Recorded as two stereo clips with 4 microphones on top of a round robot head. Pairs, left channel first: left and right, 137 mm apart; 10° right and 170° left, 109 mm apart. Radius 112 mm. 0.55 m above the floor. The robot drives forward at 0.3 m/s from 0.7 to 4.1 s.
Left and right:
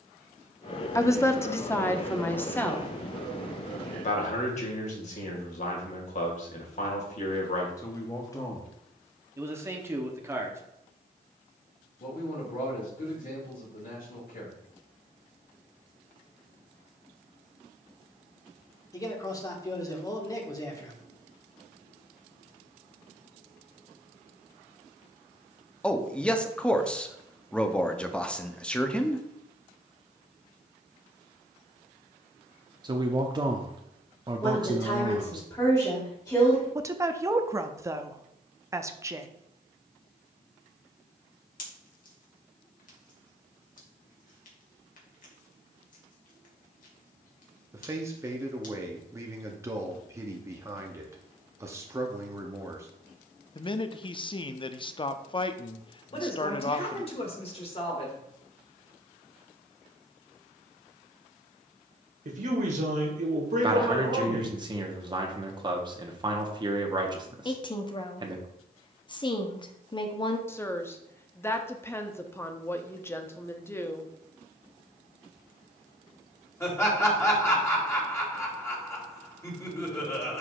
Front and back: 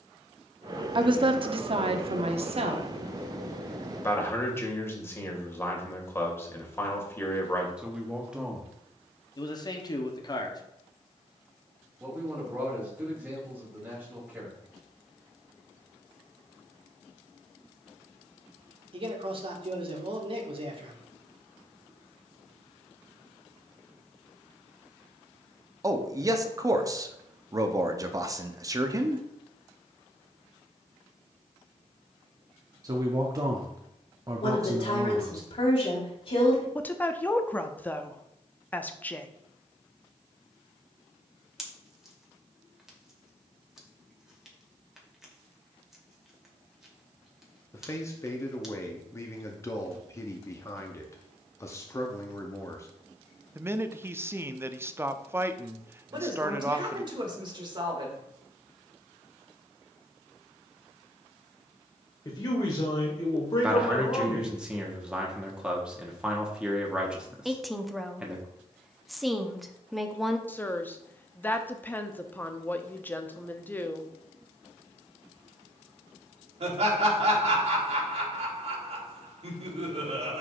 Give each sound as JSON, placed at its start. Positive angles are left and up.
{"t": 0.9, "sound": "a woman speaking", "azimuth_deg": 150, "distance_m": 0.9}
{"t": 4.0, "sound": "a man speaking", "azimuth_deg": 60, "distance_m": 2.5}
{"t": 7.8, "sound": "a man speaking", "azimuth_deg": 100, "distance_m": 1.2}
{"t": 9.4, "sound": "a man speaking", "azimuth_deg": -30, "distance_m": 1.2}
{"t": 12.0, "sound": "a man speaking", "azimuth_deg": 100, "distance_m": 3.5}
{"t": 18.9, "sound": "a man speaking", "azimuth_deg": 150, "distance_m": 1.8}
{"t": 25.8, "sound": "a man speaking", "azimuth_deg": 165, "distance_m": 1.0}
{"t": 32.8, "sound": "a man speaking", "azimuth_deg": -140, "distance_m": 0.9}
{"t": 34.4, "sound": "a woman speaking", "azimuth_deg": 15, "distance_m": 2.5}
{"t": 36.8, "sound": "a woman speaking", "azimuth_deg": -60, "distance_m": 0.7}
{"t": 41.6, "sound": "a pop", "azimuth_deg": 85, "distance_m": 2.5}
{"t": 47.7, "sound": "a man speaking", "azimuth_deg": -40, "distance_m": 1.0}
{"t": 53.5, "sound": "a man speaking", "azimuth_deg": 115, "distance_m": 0.7}
{"t": 56.1, "sound": "a woman speaking", "azimuth_deg": 130, "distance_m": 2.5}
{"t": 62.2, "sound": "a man speaking", "azimuth_deg": -65, "distance_m": 2.5}
{"t": 63.6, "sound": "a man speaking", "azimuth_deg": -110, "distance_m": 1.4}
{"t": 67.5, "sound": "a woman speaking", "azimuth_deg": 80, "distance_m": 1.1}
{"t": 70.5, "sound": "a woman speaking", "azimuth_deg": 40, "distance_m": 0.9}
{"t": 76.6, "sound": "laughter", "azimuth_deg": 160, "distance_m": 3.0}